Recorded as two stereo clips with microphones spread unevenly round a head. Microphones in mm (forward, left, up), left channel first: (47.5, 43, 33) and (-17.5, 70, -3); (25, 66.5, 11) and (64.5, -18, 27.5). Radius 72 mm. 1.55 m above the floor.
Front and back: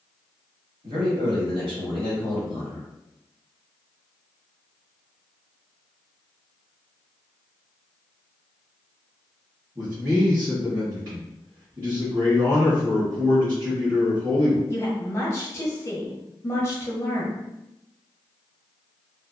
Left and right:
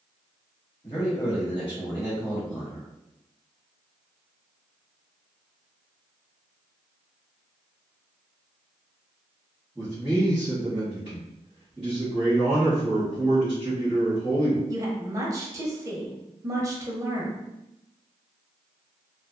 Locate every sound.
0.8 s a man speaking: 175° left, 1.6 m
9.8 s a man speaking: 145° right, 1.4 m
14.7 s a woman speaking: 30° right, 0.7 m